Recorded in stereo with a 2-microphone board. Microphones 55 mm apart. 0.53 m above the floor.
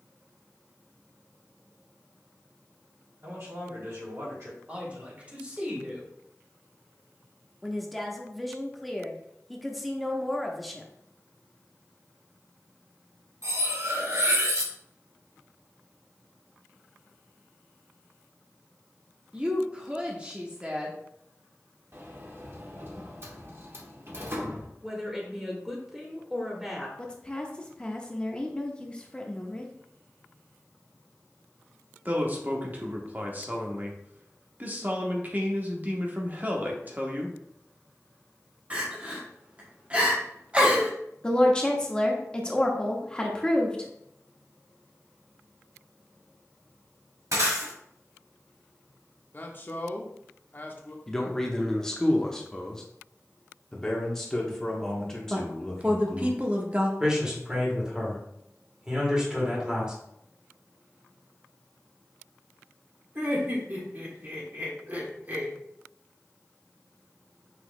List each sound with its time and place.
3.2 s a man speaking: 60° right (ahead or behind), 2.5 m
4.7 s a man speaking: 25° right (ahead or behind), 1.8 m
7.6 s a woman speaking: centre (ahead or behind), 0.7 m
13.4 s cutlery clinking: 65° right (ahead or behind), 1.1 m
19.3 s a woman speaking: 20° right (ahead or behind), 0.7 m
21.9 s a sliding door: 45° right (ahead or behind), 0.8 m
24.8 s a woman speaking: 5° right (ahead or behind), 0.9 m
27.0 s a woman speaking: 20° left (ahead or behind), 0.6 m
32.0 s a man speaking: 30° right (ahead or behind), 0.8 m
38.7 s crying: 20° right (ahead or behind), 1.2 m
41.2 s a woman speaking: 20° left (ahead or behind), 0.8 m
47.3 s breaking glass: 80° right, 1.7 m
49.3 s a man speaking: 40° left (ahead or behind), 0.7 m
51.1 s a man speaking: 10° left (ahead or behind), 0.7 m
53.7 s a man speaking: 10° left (ahead or behind), 1.2 m
55.3 s a woman speaking: 25° right (ahead or behind), 0.7 m
57.0 s a man speaking: 15° right (ahead or behind), 1.9 m
63.1 s laughter: 40° right (ahead or behind), 1.4 m